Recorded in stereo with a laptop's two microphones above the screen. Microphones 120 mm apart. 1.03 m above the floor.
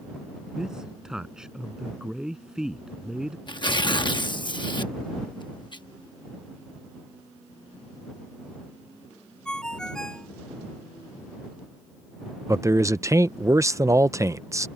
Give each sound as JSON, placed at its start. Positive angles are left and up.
{"t": 0.6, "sound": "a man speaking", "side_deg": -5}
{"t": 3.5, "sound": "tearing paper", "side_deg": 40}
{"t": 9.4, "sound": "a ringtone", "side_deg": 5}
{"t": 12.5, "sound": "a man speaking", "side_deg": -25}